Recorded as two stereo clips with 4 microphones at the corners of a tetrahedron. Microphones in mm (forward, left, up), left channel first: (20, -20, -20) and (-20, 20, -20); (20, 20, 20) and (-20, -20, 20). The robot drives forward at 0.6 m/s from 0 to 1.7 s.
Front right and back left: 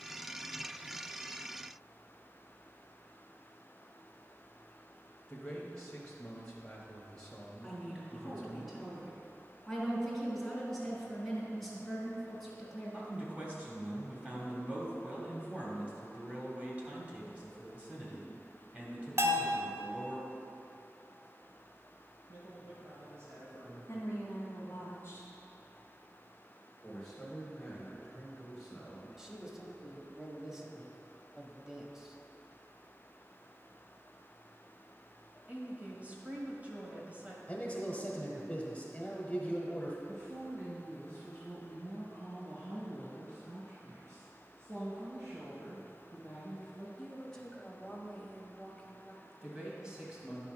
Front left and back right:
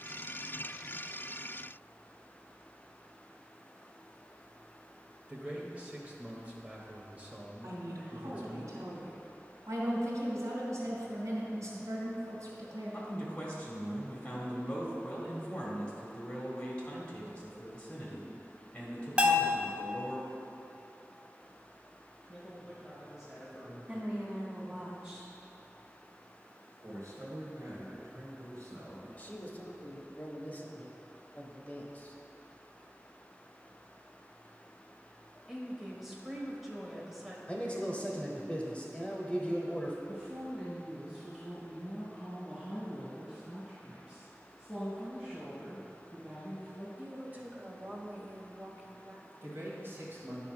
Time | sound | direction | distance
5.3 | a man speaking | 110° right | 1.0 m
7.6 | a woman speaking | 145° right | 2.5 m
9.7 | a woman speaking | 130° right | 2 m
12.9 | a man speaking | 95° left | 1.8 m
19.2 | a bell | 160° left | 0.6 m
22.3 | a man speaking | 150° left | 1.3 m
23.9 | a woman speaking | 65° right | 1.6 m
26.8 | a man speaking | 145° right | 2 m
29.2 | a man speaking | 65° left | 1.0 m
35.5 | a woman speaking | 145° left | 1.2 m
37.5 | a man speaking | 5° right | 1.1 m
40.1 | a woman speaking | 145° left | 2.5 m
47.0 | a woman speaking | 120° right | 1.1 m
49.4 | a man speaking | 150° right | 1.9 m